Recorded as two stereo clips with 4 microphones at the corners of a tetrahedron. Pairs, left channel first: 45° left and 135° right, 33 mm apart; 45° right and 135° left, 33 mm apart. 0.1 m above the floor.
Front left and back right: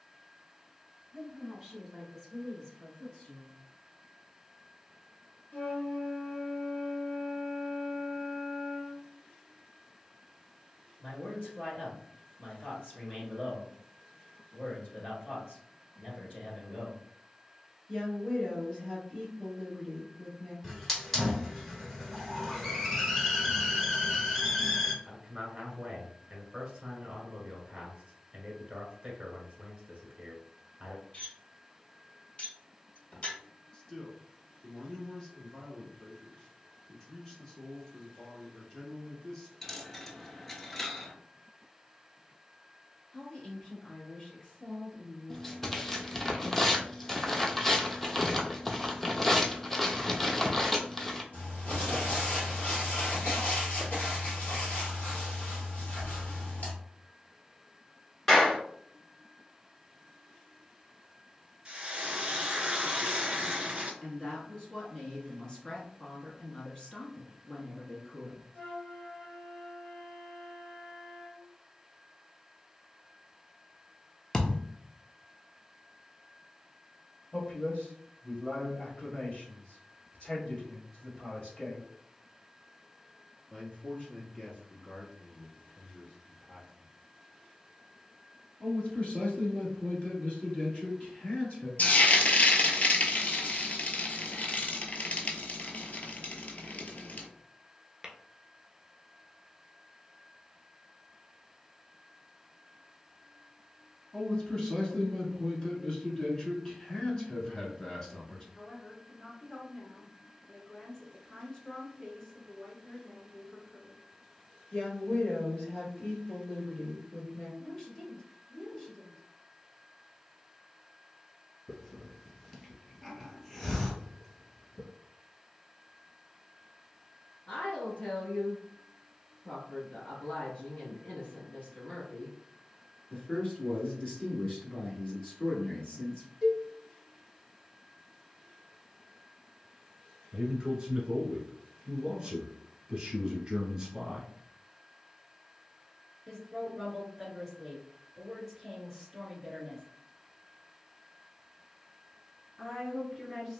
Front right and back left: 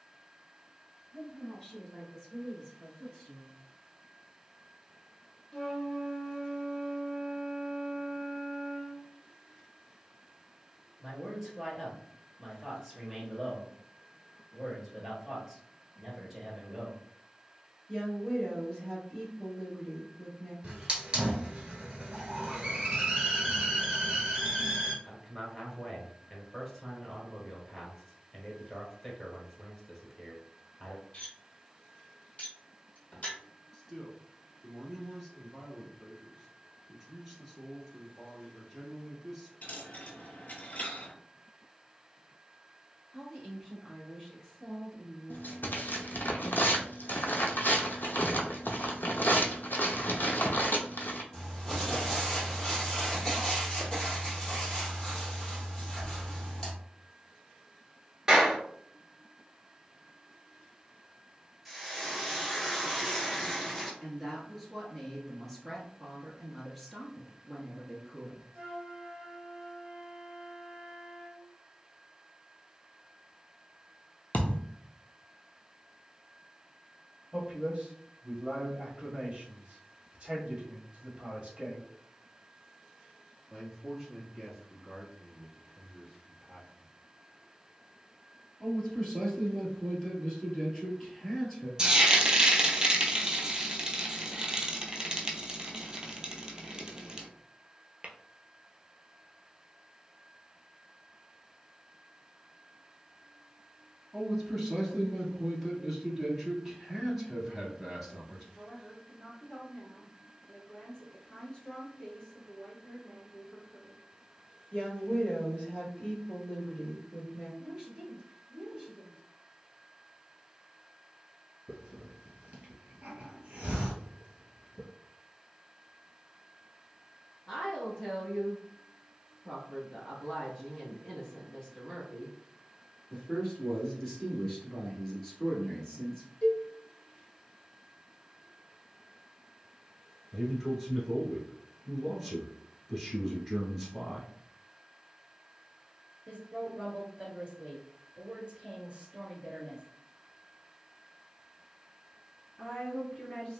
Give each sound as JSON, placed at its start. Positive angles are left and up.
{"t": 1.1, "sound": "a woman speaking", "azimuth_deg": -95, "distance_m": 1.5}
{"t": 5.5, "sound": "a flute", "azimuth_deg": 25, "distance_m": 0.9}
{"t": 11.0, "sound": "a man speaking", "azimuth_deg": 50, "distance_m": 1.8}
{"t": 17.9, "sound": "a woman speaking", "azimuth_deg": 10, "distance_m": 1.7}
{"t": 20.6, "sound": "a hiss", "azimuth_deg": 120, "distance_m": 1.1}
{"t": 25.1, "sound": "a man speaking", "azimuth_deg": -100, "distance_m": 1.1}
{"t": 31.1, "sound": "cutlery clinking", "azimuth_deg": 0, "distance_m": 1.6}
{"t": 33.7, "sound": "a man speaking", "azimuth_deg": 65, "distance_m": 1.2}
{"t": 39.6, "sound": "a dropped coin", "azimuth_deg": -35, "distance_m": 0.6}
{"t": 43.1, "sound": "a woman speaking", "azimuth_deg": 20, "distance_m": 1.8}
{"t": 45.3, "sound": "tearing paper", "azimuth_deg": -40, "distance_m": 0.5}
{"t": 51.3, "sound": "crumpling", "azimuth_deg": 25, "distance_m": 1.9}
{"t": 58.3, "sound": "a clap", "azimuth_deg": 90, "distance_m": 1.3}
{"t": 61.6, "sound": "frying", "azimuth_deg": -125, "distance_m": 1.8}
{"t": 64.0, "sound": "a woman speaking", "azimuth_deg": 45, "distance_m": 1.1}
{"t": 68.5, "sound": "a flute", "azimuth_deg": 35, "distance_m": 1.9}
{"t": 74.3, "sound": "a thud", "azimuth_deg": -20, "distance_m": 0.7}
{"t": 77.3, "sound": "a man speaking", "azimuth_deg": 75, "distance_m": 1.5}
{"t": 83.5, "sound": "a man speaking", "azimuth_deg": 45, "distance_m": 1.3}
{"t": 88.6, "sound": "a man speaking", "azimuth_deg": 25, "distance_m": 1.6}
{"t": 91.8, "sound": "frying", "azimuth_deg": 75, "distance_m": 0.7}
{"t": 98.0, "sound": "tapping", "azimuth_deg": 160, "distance_m": 0.6}
{"t": 104.1, "sound": "a man speaking", "azimuth_deg": 40, "distance_m": 1.1}
{"t": 108.5, "sound": "a woman speaking", "azimuth_deg": -10, "distance_m": 1.2}
{"t": 114.7, "sound": "a woman speaking", "azimuth_deg": 10, "distance_m": 2.0}
{"t": 117.6, "sound": "a woman speaking", "azimuth_deg": 85, "distance_m": 1.6}
{"t": 121.7, "sound": "a hiss", "azimuth_deg": 120, "distance_m": 1.6}
{"t": 127.5, "sound": "a woman speaking", "azimuth_deg": 15, "distance_m": 1.8}
{"t": 133.1, "sound": "a man speaking", "azimuth_deg": 15, "distance_m": 2.0}
{"t": 136.4, "sound": "a cowbell", "azimuth_deg": -60, "distance_m": 0.9}
{"t": 140.3, "sound": "a man speaking", "azimuth_deg": -150, "distance_m": 1.3}
{"t": 146.3, "sound": "a woman speaking", "azimuth_deg": 135, "distance_m": 1.7}
{"t": 152.6, "sound": "a woman speaking", "azimuth_deg": -35, "distance_m": 1.7}